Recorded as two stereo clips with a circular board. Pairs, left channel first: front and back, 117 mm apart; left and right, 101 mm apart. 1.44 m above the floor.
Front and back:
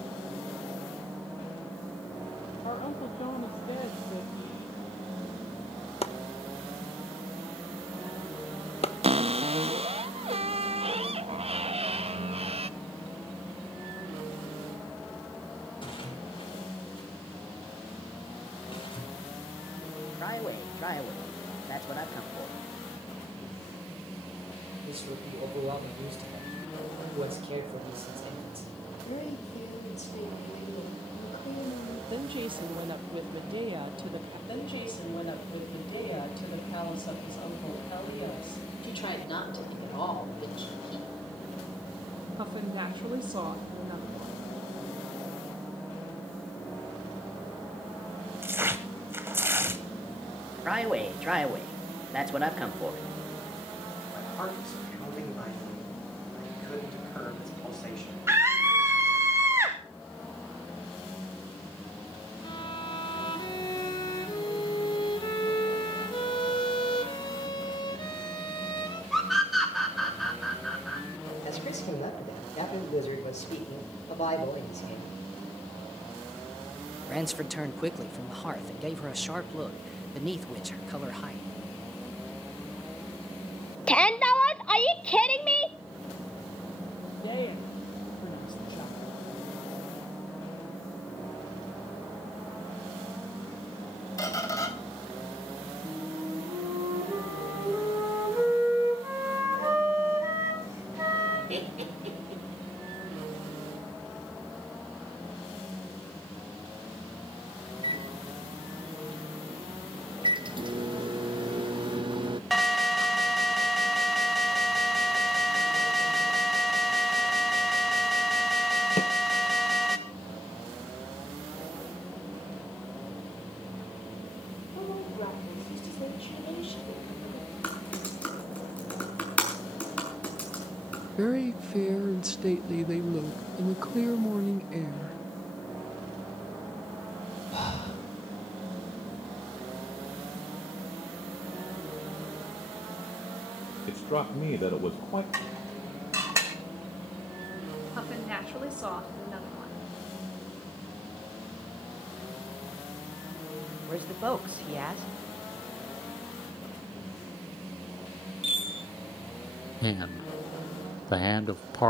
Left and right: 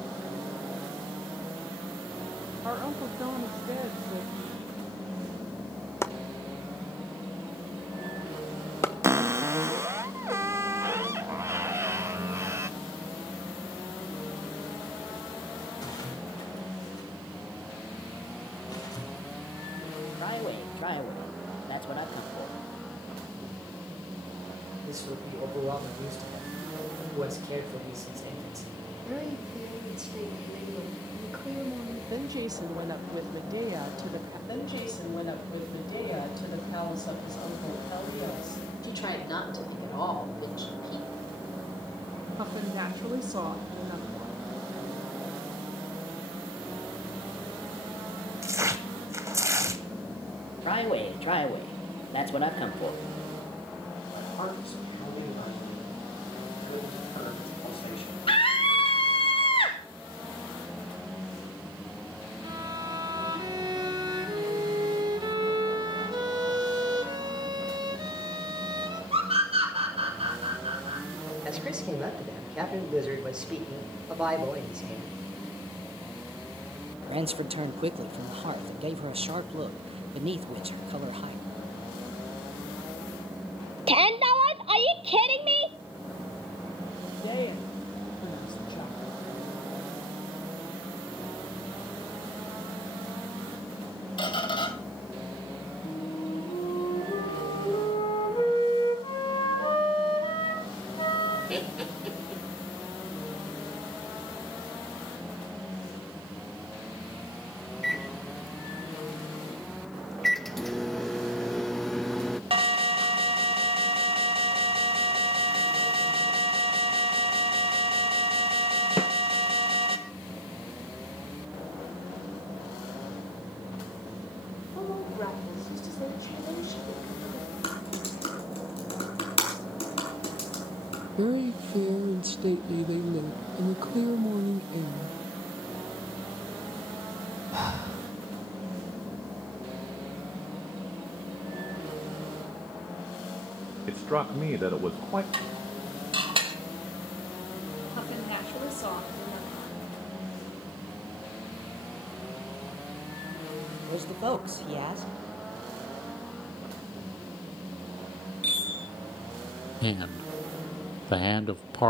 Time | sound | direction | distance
2.6 | a woman speaking | 20° right | 1.5 m
6.0 | chopping | 25° left | 1.1 m
9.0 | a cupboard door | 150° right | 0.5 m
15.8 | a splash | 45° left | 5.5 m
20.2 | a man speaking | 60° left | 1.3 m
24.9 | a man speaking | 145° right | 6.5 m
29.1 | a woman speaking | 10° right | 6 m
32.1 | a woman speaking | 140° right | 1.3 m
34.5 | a woman speaking | 45° left | 7 m
38.8 | a woman speaking | 45° left | 6.5 m
42.4 | a woman speaking | 135° right | 1.8 m
48.4 | tearing paper | 125° right | 1.5 m
50.6 | a man speaking | 95° left | 2.5 m
54.1 | a man speaking | 85° left | 10 m
58.3 | a scream | 115° left | 1.2 m
62.4 | a violin | 45° right | 2.5 m
69.1 | a scream | 90° right | 3.5 m
71.4 | a man speaking | 10° right | 4.5 m
77.1 | a man speaking | 90° right | 0.9 m
83.9 | a shout | 80° right | 0.5 m
87.2 | a woman speaking | 50° left | 1.1 m
94.2 | a squeak | 60° left | 2.5 m
95.8 | a flute | 115° left | 5 m
101.5 | laughter | 175° right | 4 m
107.8 | a microwave | 175° left | 0.8 m
112.5 | an alarm | 90° right | 2.5 m
119.0 | a snare drum | 10° right | 0.9 m
124.7 | a woman speaking | 35° left | 5 m
127.6 | typing on a keyboard | 80° left | 6 m
131.2 | a woman speaking | 95° right | 0.8 m
137.5 | breathing | 30° right | 4.5 m
143.9 | a man speaking | 20° right | 1.2 m
145.3 | dishes clattering | 115° right | 2.5 m
147.9 | a woman speaking | 100° left | 3.5 m
153.9 | a man speaking | 100° right | 1.7 m
158.4 | a chime | 165° left | 9.5 m
159.8 | a man speaking | 55° left | 0.7 m